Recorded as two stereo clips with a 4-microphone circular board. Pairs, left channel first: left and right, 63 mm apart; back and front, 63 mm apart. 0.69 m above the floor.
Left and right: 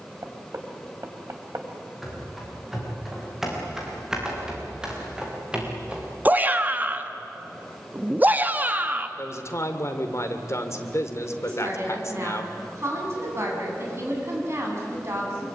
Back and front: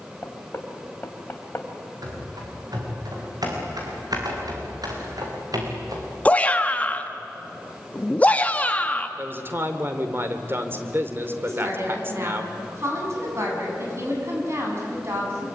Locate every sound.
0.2 s knocking: 125° right, 2.5 m
2.0 s running footsteps: straight ahead, 8 m; by 6.1 s 15° right, 6 m
6.2 s a shout: 130° right, 1.2 m
9.2 s a man speaking: 50° left, 2 m
11.4 s a woman speaking: 45° right, 7.5 m